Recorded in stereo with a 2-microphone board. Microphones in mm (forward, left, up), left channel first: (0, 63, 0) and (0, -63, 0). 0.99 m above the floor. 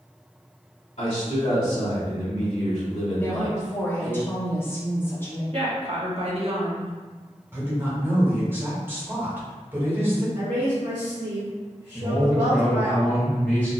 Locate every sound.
1.0 s a man speaking: 70° left (ahead or behind), 1.9 m
3.1 s a woman speaking: 15° left (ahead or behind), 1.2 m
5.5 s a woman speaking: 50° right (ahead or behind), 1.1 m
7.5 s a woman speaking: 20° right (ahead or behind), 1.4 m
10.3 s a woman speaking: 70° right (ahead or behind), 1.8 m
11.9 s a man speaking: 10° left (ahead or behind), 0.9 m